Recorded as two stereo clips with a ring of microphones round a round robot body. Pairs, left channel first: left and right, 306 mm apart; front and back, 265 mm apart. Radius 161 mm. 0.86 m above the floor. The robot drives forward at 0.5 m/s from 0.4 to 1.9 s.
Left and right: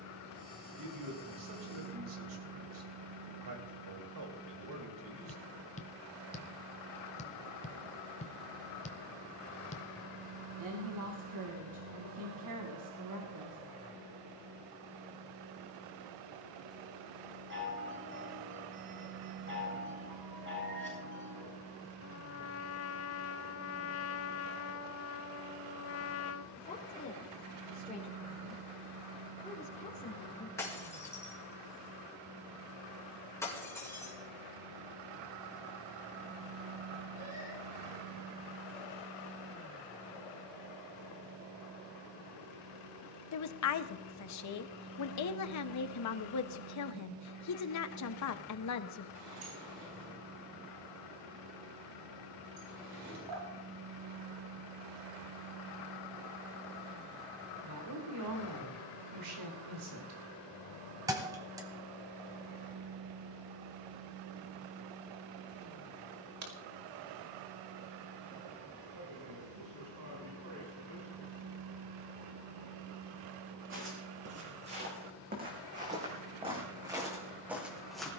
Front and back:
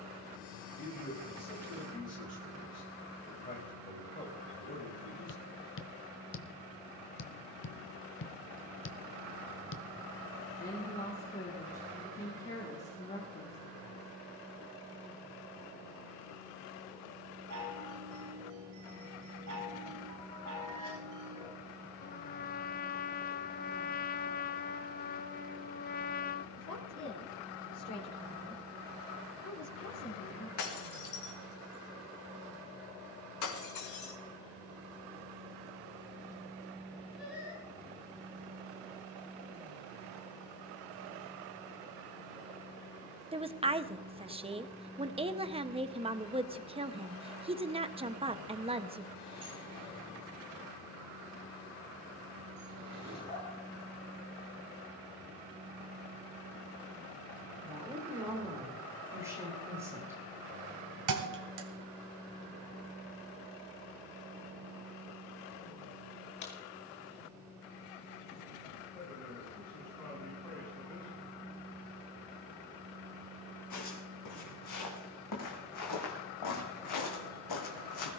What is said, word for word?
If you have accepted these instruments, the practical help in learning to use them. Then he lost courage and became careless and reckless. What if, the stranger cried, I was passing through here? There was Isaac, says she. When Abraham laid him on the wood to kill him, he did not jump up and run to That would be all right if she listened.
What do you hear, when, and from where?
0.7 s a man speaking: 60° right, 4 m; by 5.7 s 65° right, 4 m
5.3 s tapping: 25° left, 0.7 m
10.6 s a woman speaking: 65° right, 1.9 m
17.5 s a chime: 145° right, 8 m
22.0 s a trumpet: 50° left, 0.6 m
26.6 s a woman speaking: 20° left, 3.5 m
30.6 s breaking glass: 10° left, 3.5 m
37.2 s singing: 95° right, 10 m
43.3 s a woman speaking: 110° left, 1.0 m
49.1 s a sliding door: 110° right, 7.5 m
53.3 s dripping: 70° right, 5.5 m
57.6 s a woman speaking: 100° right, 4.5 m
61.1 s a thud: 170° right, 1.4 m
66.4 s a crack: 50° right, 2.5 m
68.9 s a man speaking: 80° right, 7 m
73.7 s footsteps: 40° right, 4 m; by 78.1 s straight ahead, 3 m